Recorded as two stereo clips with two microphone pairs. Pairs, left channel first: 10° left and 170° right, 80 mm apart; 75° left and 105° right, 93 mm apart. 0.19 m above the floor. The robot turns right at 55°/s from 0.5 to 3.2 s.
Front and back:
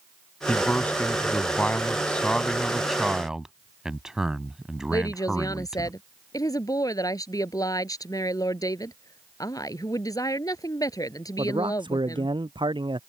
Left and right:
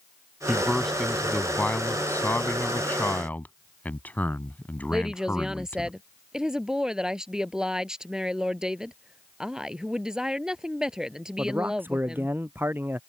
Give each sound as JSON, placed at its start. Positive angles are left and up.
{"t": 0.5, "sound": "a man speaking", "azimuth_deg": -35}
{"t": 4.9, "sound": "a woman speaking", "azimuth_deg": -25}
{"t": 11.4, "sound": "a man speaking", "azimuth_deg": -175}